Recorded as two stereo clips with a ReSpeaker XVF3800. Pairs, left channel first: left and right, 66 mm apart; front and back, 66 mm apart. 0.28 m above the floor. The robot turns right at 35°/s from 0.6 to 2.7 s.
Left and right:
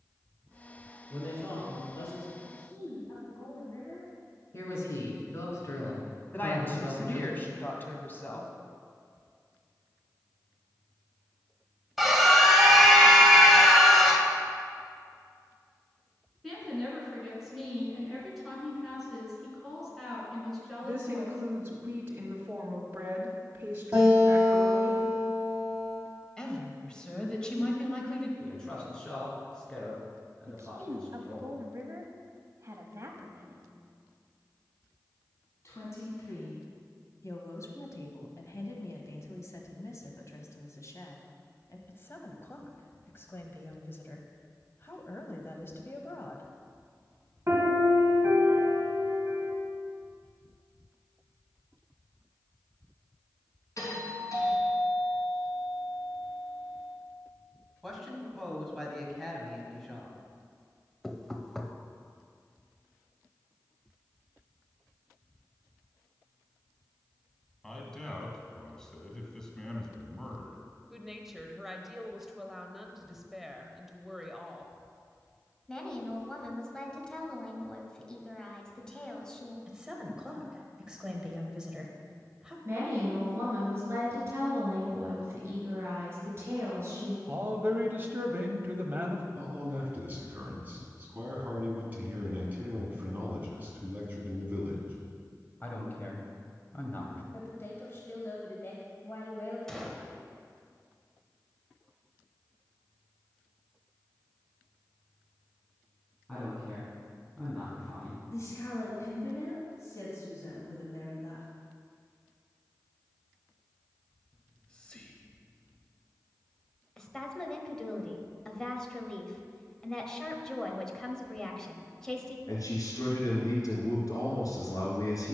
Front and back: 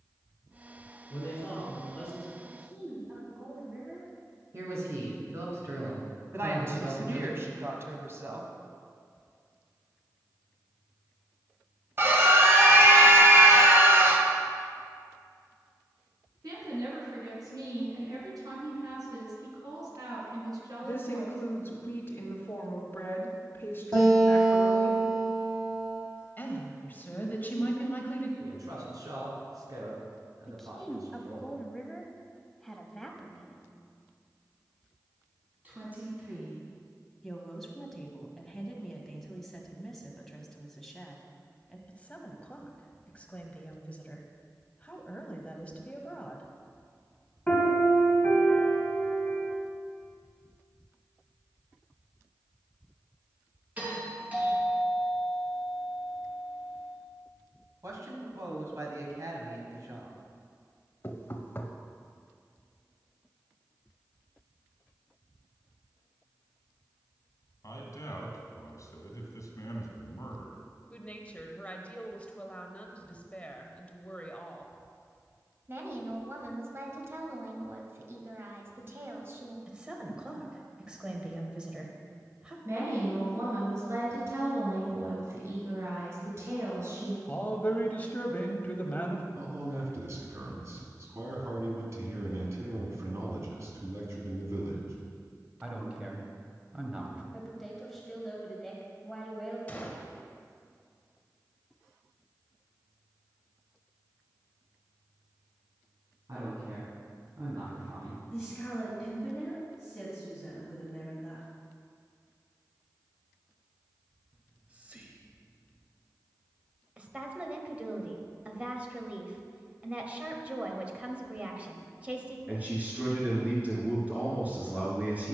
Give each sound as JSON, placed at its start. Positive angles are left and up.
{"t": 1.1, "sound": "a man speaking", "azimuth_deg": 40, "distance_m": 4.0}
{"t": 2.4, "sound": "a woman speaking", "azimuth_deg": 105, "distance_m": 2.5}
{"t": 4.5, "sound": "a man speaking", "azimuth_deg": 135, "distance_m": 3.0}
{"t": 6.3, "sound": "a woman speaking", "azimuth_deg": 140, "distance_m": 1.6}
{"t": 12.0, "sound": "a scream", "azimuth_deg": 180, "distance_m": 1.7}
{"t": 16.4, "sound": "a woman speaking", "azimuth_deg": 180, "distance_m": 4.0}
{"t": 20.8, "sound": "a woman speaking", "azimuth_deg": -40, "distance_m": 1.3}
{"t": 23.9, "sound": "a guitar", "azimuth_deg": -160, "distance_m": 4.0}
{"t": 26.4, "sound": "a woman speaking", "azimuth_deg": 25, "distance_m": 1.4}
{"t": 28.4, "sound": "a man speaking", "azimuth_deg": 165, "distance_m": 3.0}
{"t": 30.5, "sound": "a woman speaking", "azimuth_deg": -85, "distance_m": 1.3}
{"t": 35.6, "sound": "a woman speaking", "azimuth_deg": 120, "distance_m": 2.5}
{"t": 37.2, "sound": "a woman speaking", "azimuth_deg": 85, "distance_m": 1.5}
{"t": 41.9, "sound": "a woman speaking", "azimuth_deg": 60, "distance_m": 1.2}
{"t": 47.5, "sound": "a piano", "azimuth_deg": -65, "distance_m": 2.0}
{"t": 53.8, "sound": "a doorbell", "azimuth_deg": 115, "distance_m": 4.5}
{"t": 57.8, "sound": "a man speaking", "azimuth_deg": 175, "distance_m": 1.9}
{"t": 61.0, "sound": "knocking", "azimuth_deg": 5, "distance_m": 0.8}
{"t": 67.6, "sound": "a man speaking", "azimuth_deg": 10, "distance_m": 1.8}
{"t": 70.9, "sound": "a woman speaking", "azimuth_deg": -10, "distance_m": 1.0}
{"t": 75.7, "sound": "a woman speaking", "azimuth_deg": 160, "distance_m": 1.6}
{"t": 79.7, "sound": "a woman speaking", "azimuth_deg": -145, "distance_m": 1.4}
{"t": 82.7, "sound": "a woman speaking", "azimuth_deg": -140, "distance_m": 3.5}
{"t": 87.3, "sound": "a man speaking", "azimuth_deg": -50, "distance_m": 1.2}
{"t": 89.3, "sound": "a man speaking", "azimuth_deg": -150, "distance_m": 3.0}
{"t": 95.6, "sound": "a man speaking", "azimuth_deg": 115, "distance_m": 1.8}
{"t": 97.3, "sound": "a woman speaking", "azimuth_deg": 85, "distance_m": 1.8}
{"t": 99.7, "sound": "a gunshot", "azimuth_deg": 15, "distance_m": 1.4}
{"t": 106.3, "sound": "a man speaking", "azimuth_deg": 170, "distance_m": 3.0}
{"t": 108.3, "sound": "a woman speaking", "azimuth_deg": 85, "distance_m": 2.0}
{"t": 114.3, "sound": "whispering", "azimuth_deg": 140, "distance_m": 1.0}
{"t": 117.0, "sound": "a woman speaking", "azimuth_deg": 155, "distance_m": 1.2}
{"t": 122.5, "sound": "a man speaking", "azimuth_deg": 115, "distance_m": 3.0}